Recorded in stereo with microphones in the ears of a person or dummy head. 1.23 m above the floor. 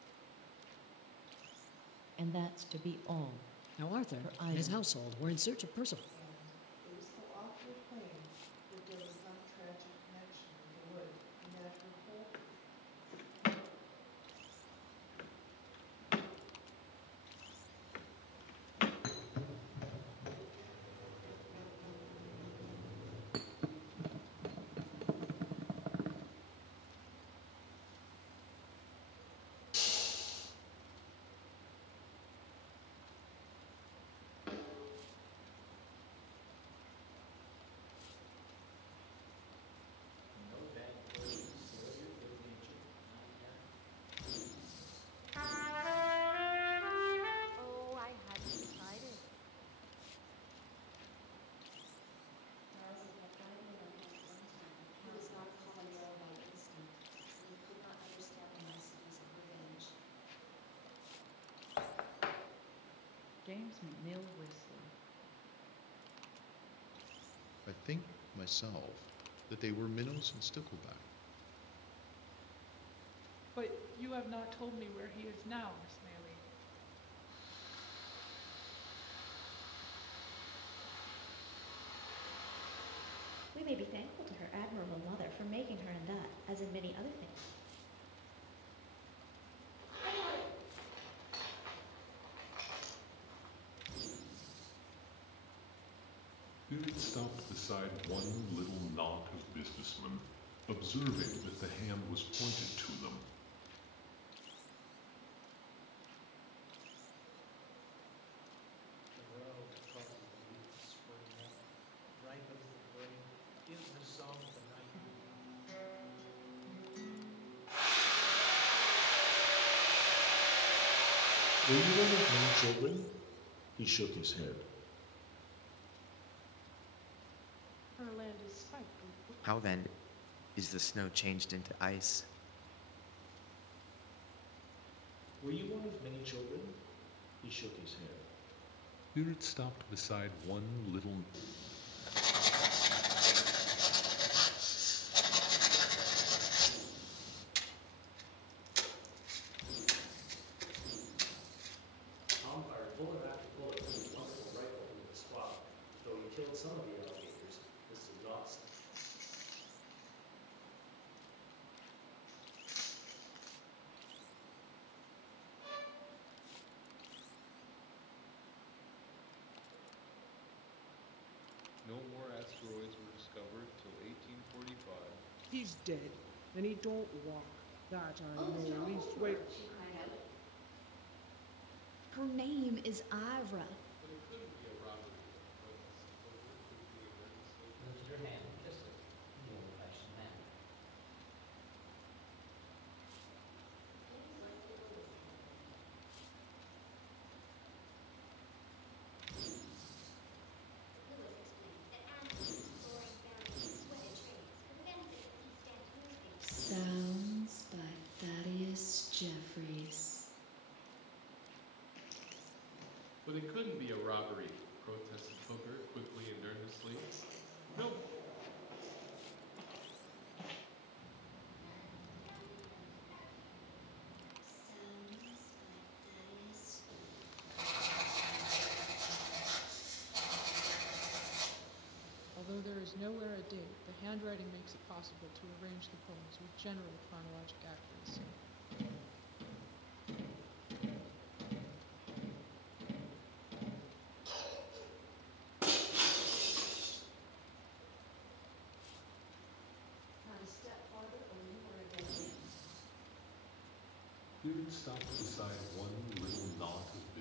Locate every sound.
2.2 s a woman speaking: 35° right (ahead or behind), 0.6 m
3.8 s a man speaking: 40° left (ahead or behind), 0.5 m
6.1 s a woman speaking: 20° right (ahead or behind), 6 m
12.3 s a drawer: 45° left (ahead or behind), 0.9 m
19.0 s a thud: 55° left (ahead or behind), 1.9 m
20.5 s a squeak: 45° right (ahead or behind), 3.5 m
23.3 s a thud: 25° right (ahead or behind), 0.5 m
29.7 s frying: 50° left (ahead or behind), 5.5 m
34.5 s a snare drum: 5° left (ahead or behind), 3 m
40.3 s a man speaking: 90° right, 5.5 m
45.4 s a trumpet: 15° right (ahead or behind), 2.5 m
47.6 s a woman speaking: 15° right (ahead or behind), 0.8 m
52.7 s a woman speaking: 55° right (ahead or behind), 2.5 m
55.0 s a woman speaking: 35° left (ahead or behind), 3 m
61.8 s knocking: 50° left (ahead or behind), 0.9 m
63.5 s a woman speaking: centre (ahead or behind), 0.9 m
67.7 s a man speaking: 50° left (ahead or behind), 0.7 m
73.6 s a woman speaking: centre (ahead or behind), 1.6 m
77.3 s sawing: 20° left (ahead or behind), 3 m
83.5 s a woman speaking: 45° right (ahead or behind), 1.5 m
87.4 s a gunshot: 15° left (ahead or behind), 6.5 m
89.8 s a zipper: 20° right (ahead or behind), 3 m
96.7 s a man speaking: 50° left (ahead or behind), 1.6 m
102.3 s frying: 30° left (ahead or behind), 6 m
109.2 s a man speaking: centre (ahead or behind), 2.5 m
114.9 s a guitar: 5° left (ahead or behind), 6 m
117.7 s a scream: 10° right (ahead or behind), 4.5 m
121.6 s a man speaking: 20° left (ahead or behind), 1.9 m
128.0 s a woman speaking: 5° left (ahead or behind), 1.5 m
129.4 s a man speaking: 70° left (ahead or behind), 0.5 m
135.4 s a man speaking: 5° left (ahead or behind), 2.5 m
139.2 s a man speaking: 50° left (ahead or behind), 0.7 m
141.3 s writing: 25° left (ahead or behind), 1.1 m
147.6 s breathing: 55° right (ahead or behind), 1.6 m
152.4 s a man speaking: 60° right (ahead or behind), 3 m
158.7 s keys jangling: 20° left (ahead or behind), 1.2 m
165.6 s a violin: 30° right (ahead or behind), 3.5 m
171.8 s a man speaking: 5° right (ahead or behind), 1.7 m
175.5 s a woman speaking: 45° right (ahead or behind), 0.6 m
178.4 s a woman speaking: 65° right (ahead or behind), 3 m
182.1 s a woman speaking: 45° right (ahead or behind), 0.8 m
184.0 s a man speaking: 25° right (ahead or behind), 4.5 m
187.8 s a man speaking: 50° right (ahead or behind), 7 m
194.1 s a woman speaking: 80° right, 7.5 m
201.1 s a woman speaking: 65° left (ahead or behind), 4.5 m
206.4 s a woman speaking: 45° right (ahead or behind), 1.2 m
211.9 s footsteps: 40° left (ahead or behind), 1.5 m; by 213.1 s 55° left (ahead or behind), 2 m
213.3 s a man speaking: 70° right (ahead or behind), 2 m
217.0 s footsteps: 25° right (ahead or behind), 5.5 m; by 220.6 s 5° left (ahead or behind), 2 m
221.0 s a child speaking: 35° left (ahead or behind), 4.5 m
224.4 s a woman speaking: 50° left (ahead or behind), 3 m
226.9 s writing: 25° right (ahead or behind), 4 m
232.4 s a woman speaking: 25° right (ahead or behind), 0.9 m
238.1 s a rattle: 35° right (ahead or behind), 4.5 m
244.2 s a cough: 30° right (ahead or behind), 5 m
245.6 s breaking glass: 15° right (ahead or behind), 3 m
250.2 s a woman speaking: 20° left (ahead or behind), 6.5 m
254.4 s a man speaking: 30° left (ahead or behind), 2.5 m